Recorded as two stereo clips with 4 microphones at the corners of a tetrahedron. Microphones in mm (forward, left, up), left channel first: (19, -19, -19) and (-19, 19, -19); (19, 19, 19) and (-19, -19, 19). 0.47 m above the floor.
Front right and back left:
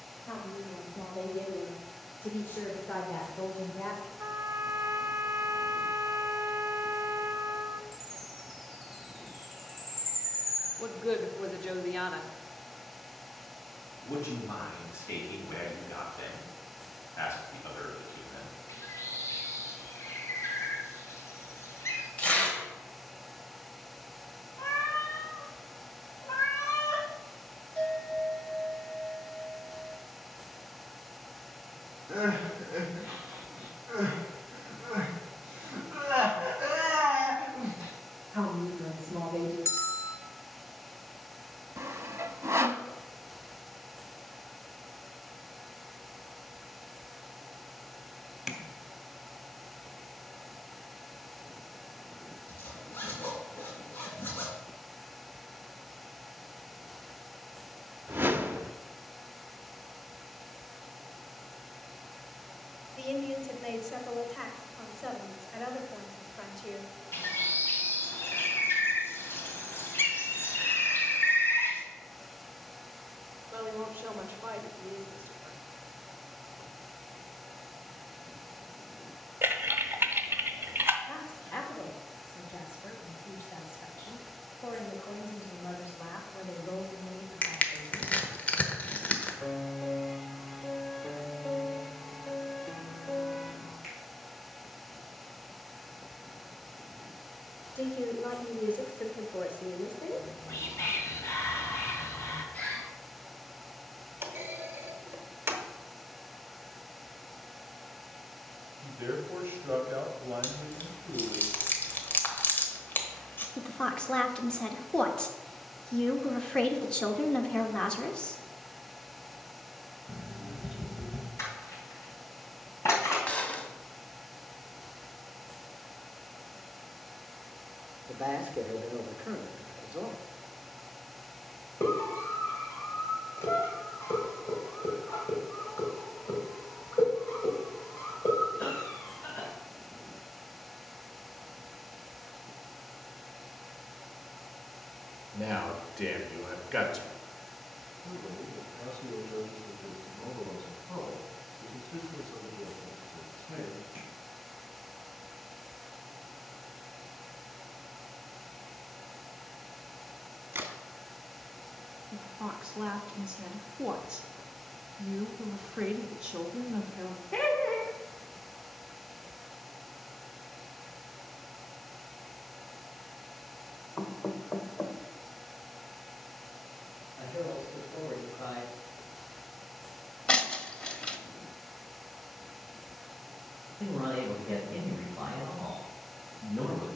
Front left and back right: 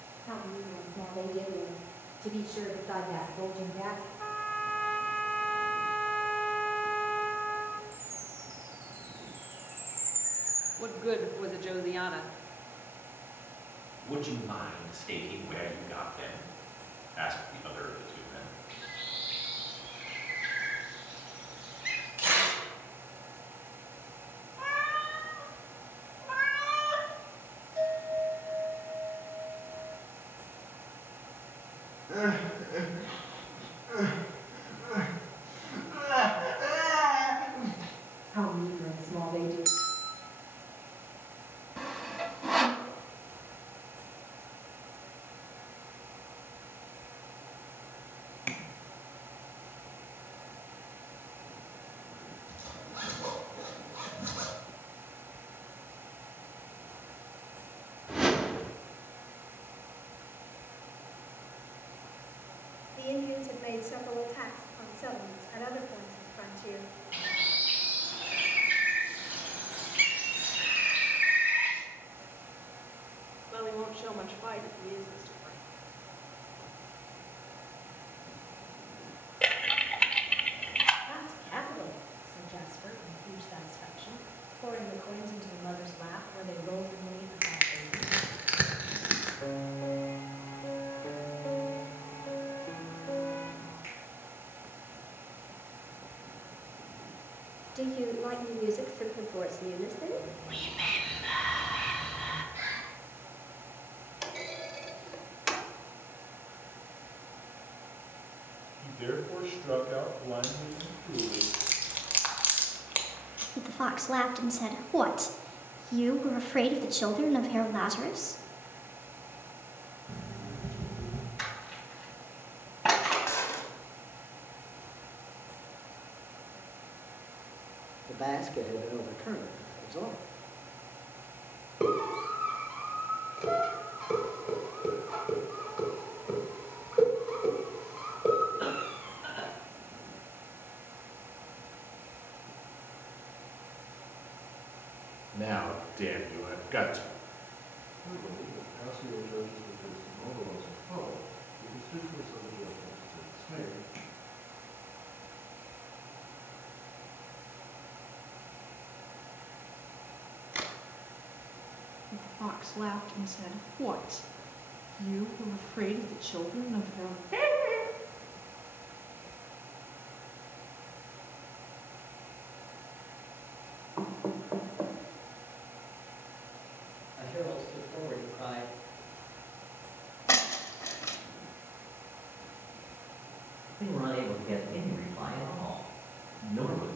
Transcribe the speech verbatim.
how we normally get in to be sure to guide that bulging back. What good for the Josiana? Would you mind stating where you got them? Asked the other of the two men. How are you doing, small baby? The Indians had made several attacks upon settlements at other points of the frontier. Well, he won't show much fight if he is Mister Frank. That's capital, said Jasper with huge satisfaction, pouring the coins into the mother's lap where they rolled underneath the fat baby. Do you like the music for the forest news then? He therefore struck out blindly and cruelly. The fox laughed and said, "What? You were afraid of the children of Herr Lazarus?" The basket had been overturned, that was all. Now, damn you, I've got to. Luckily, as Cassio judges the case of Montmorency Apollo, the constituents of the judgment is still the same. The fox laughed and said, "What? You were afraid of the children of Herr..." A herald stood forward and cried, They were unable to get any reply at all, nor was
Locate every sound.
0.3 s a woman speaking: 5° right, 1.8 m; by 4.1 s 100° right, 1.8 m
4.2 s a trumpet: 125° left, 0.7 m
7.9 s a chime: 135° right, 3.5 m
10.8 s a woman speaking: 80° right, 0.9 m
14.0 s a man speaking: 45° right, 3 m
18.7 s a bird: 65° right, 2 m
22.2 s tearing paper: 105° right, 1.8 m
24.6 s a cat meowing: 50° right, 2 m
27.8 s a bell: 115° right, 2.5 m
32.1 s crying: 160° right, 3.5 m
38.3 s a woman speaking: 150° right, 4.5 m
39.6 s a bell: 40° right, 2.0 m
41.8 s sawing: 140° left, 0.5 m
48.5 s tapping: 45° left, 1.3 m
52.5 s a zipper: 95° right, 3 m
58.1 s a whoosh: 150° left, 0.7 m
63.0 s a woman speaking: 35° left, 1.2 m
67.1 s a bird: 80° right, 1.6 m
73.5 s a woman speaking: 175° left, 1.5 m
79.4 s typing on a keyboard: 115° left, 0.7 m
81.1 s a woman speaking: 35° right, 2.5 m
87.4 s crushing: 95° right, 1.0 m
89.4 s a piano: 35° left, 0.8 m
93.8 s a finger snap: 140° right, 4.5 m
97.8 s a woman speaking: 45° right, 1.3 m
100.1 s whispering: 40° right, 1.8 m
102.5 s a bird: 105° right, 3 m
104.2 s a clunk: 140° left, 1.0 m
108.8 s a man speaking: 170° left, 1.9 m
110.4 s chewing: 85° right, 1.2 m
113.6 s a woman speaking: 55° right, 0.9 m
120.1 s an alarm clock: 145° right, 0.9 m
121.4 s crushing: 50° right, 3 m
123.3 s a gunshot: 20° left, 0.8 m
128.1 s a man speaking: 150° left, 1.1 m
131.8 s a scream: 60° right, 2.5 m
138.6 s a cough: 80° right, 2 m
145.3 s a man speaking: 130° right, 1.5 m
148.0 s a man speaking: 125° right, 3 m
153.9 s tapping: 160° right, 3.5 m
160.5 s a crack: 175° left, 1.0 m
162.1 s a woman speaking: straight behind, 0.7 m
167.3 s laughter: 95° right, 0.8 m
174.0 s knocking: 95° right, 1.0 m
177.2 s a man speaking: 50° right, 3.5 m
180.3 s breaking glass: 25° left, 0.7 m
183.8 s a man speaking: 145° right, 1.7 m